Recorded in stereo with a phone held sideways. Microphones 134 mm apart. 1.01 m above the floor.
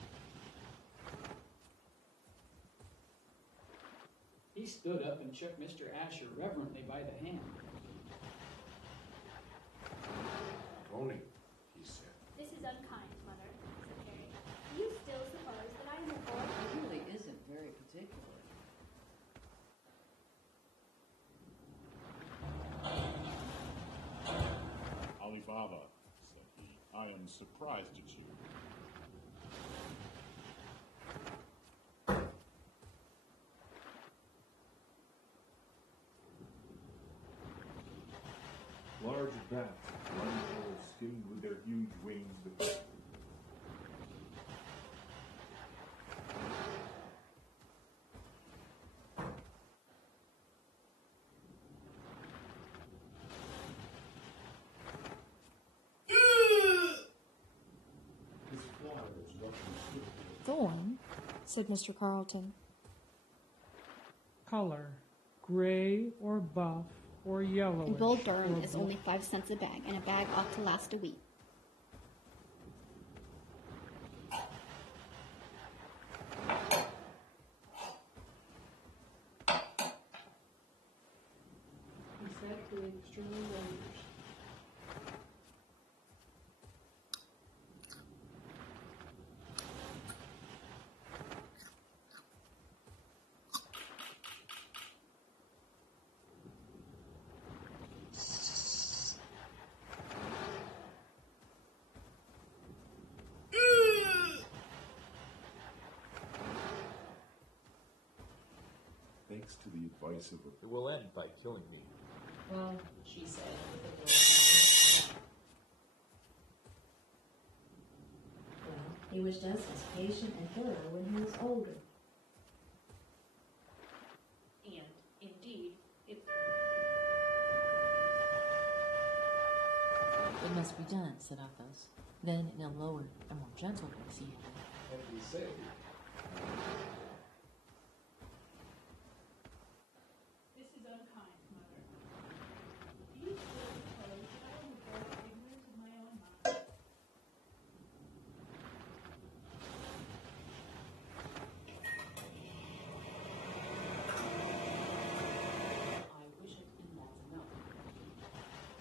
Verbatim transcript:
He stood up and shook Mister Asher reverently by the hand. Tony, he said. This is unkind, Mother, said Harry. Do you still suppose that I am a boy? He really isn't very particular. Ali Baba, said he, I am surprised at you. Large bats, blindfold, skimmed with their huge wings. Thorn, said Mister Carlton. Color, gray or buff or yellowish. And Bull Durham is only five cents a bag, and a bag ought to last a week. Exactly, extremely range. Thanks to the advice of a... It will end by killing me. Well, she said. Well, he wished us as patient and thorough when he was older. And, indeed, it... It must be done, said Athos. Then, in a lower and more gentle voice, he added. And we say...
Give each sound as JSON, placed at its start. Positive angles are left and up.
{"t": 4.5, "sound": "a man speaking", "side_deg": 60, "distance_m": 3.5}
{"t": 10.8, "sound": "a man speaking", "side_deg": 0, "distance_m": 3.5}
{"t": 12.4, "sound": "a woman speaking", "side_deg": 20, "distance_m": 3.0}
{"t": 16.6, "sound": "a woman speaking", "side_deg": -75, "distance_m": 2.0}
{"t": 22.4, "sound": "hammering", "side_deg": -40, "distance_m": 1.4}
{"t": 25.2, "sound": "a man speaking", "side_deg": 50, "distance_m": 0.9}
{"t": 32.1, "sound": "a door slam", "side_deg": 30, "distance_m": 2.5}
{"t": 39.0, "sound": "a man speaking", "side_deg": 20, "distance_m": 1.3}
{"t": 42.6, "sound": "a snare drum", "side_deg": 40, "distance_m": 5.0}
{"t": 49.2, "sound": "a door slam", "side_deg": -60, "distance_m": 3.5}
{"t": 56.1, "sound": "a scream", "side_deg": -55, "distance_m": 2.5}
{"t": 58.5, "sound": "a man speaking", "side_deg": 70, "distance_m": 5.5}
{"t": 60.5, "sound": "a woman speaking", "side_deg": 40, "distance_m": 0.5}
{"t": 64.5, "sound": "a woman speaking", "side_deg": 10, "distance_m": 0.6}
{"t": 67.9, "sound": "a woman speaking", "side_deg": 55, "distance_m": 0.6}
{"t": 74.3, "sound": "cutlery clinking", "side_deg": 50, "distance_m": 6.0}
{"t": 80.1, "sound": "footsteps", "side_deg": 20, "distance_m": 3.5}
{"t": 82.2, "sound": "a woman speaking", "side_deg": -60, "distance_m": 2.0}
{"t": 87.1, "sound": "chewing", "side_deg": -30, "distance_m": 0.6}
{"t": 93.7, "sound": "a camera shutter", "side_deg": 10, "distance_m": 1.9}
{"t": 98.1, "sound": "a rattle", "side_deg": -10, "distance_m": 0.7}
{"t": 103.5, "sound": "a scream", "side_deg": -65, "distance_m": 1.3}
{"t": 109.3, "sound": "a man speaking", "side_deg": -60, "distance_m": 1.4}
{"t": 110.6, "sound": "a man speaking", "side_deg": 30, "distance_m": 0.9}
{"t": 112.5, "sound": "a woman speaking", "side_deg": -45, "distance_m": 4.0}
{"t": 114.1, "sound": "a drill", "side_deg": 75, "distance_m": 2.5}
{"t": 118.6, "sound": "a woman speaking", "side_deg": 30, "distance_m": 7.0}
{"t": 124.6, "sound": "a woman speaking", "side_deg": -55, "distance_m": 3.5}
{"t": 126.3, "sound": "a flute", "side_deg": -70, "distance_m": 0.5}
{"t": 130.4, "sound": "a woman speaking", "side_deg": -40, "distance_m": 0.9}
{"t": 134.9, "sound": "a man speaking", "side_deg": -25, "distance_m": 4.5}
{"t": 140.6, "sound": "a woman speaking", "side_deg": 20, "distance_m": 5.0}
{"t": 146.4, "sound": "a cowbell", "side_deg": -20, "distance_m": 1.9}
{"t": 150.3, "sound": "a microwave", "side_deg": 50, "distance_m": 4.0}
{"t": 156.1, "sound": "a woman speaking", "side_deg": 40, "distance_m": 6.0}